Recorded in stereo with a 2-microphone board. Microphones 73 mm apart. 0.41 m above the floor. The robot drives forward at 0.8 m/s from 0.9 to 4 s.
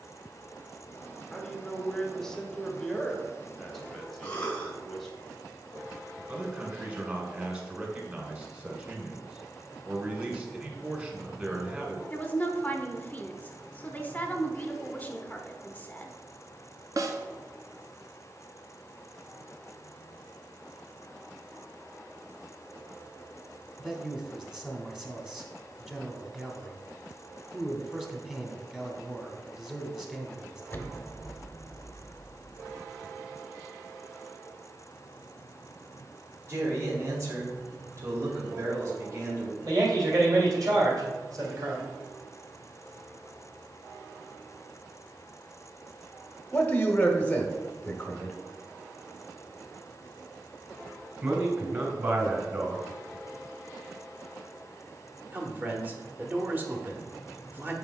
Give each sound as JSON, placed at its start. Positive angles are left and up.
{"t": 1.3, "sound": "a man speaking", "side_deg": 10, "distance_m": 0.9}
{"t": 4.2, "sound": "a cough", "side_deg": 20, "distance_m": 3.0}
{"t": 6.3, "sound": "a man speaking", "side_deg": -20, "distance_m": 1.4}
{"t": 12.1, "sound": "a woman speaking", "side_deg": 25, "distance_m": 0.8}
{"t": 17.0, "sound": "a snare drum", "side_deg": -55, "distance_m": 0.9}
{"t": 23.8, "sound": "a man speaking", "side_deg": -5, "distance_m": 1.0}
{"t": 30.7, "sound": "an explosion", "side_deg": 25, "distance_m": 0.6}
{"t": 36.5, "sound": "a man speaking", "side_deg": -45, "distance_m": 1.8}
{"t": 39.6, "sound": "a man speaking", "side_deg": -55, "distance_m": 2.5}
{"t": 46.5, "sound": "a man speaking", "side_deg": 20, "distance_m": 1.2}
{"t": 51.2, "sound": "a man speaking", "side_deg": -35, "distance_m": 2.0}
{"t": 55.3, "sound": "a man speaking", "side_deg": -25, "distance_m": 1.0}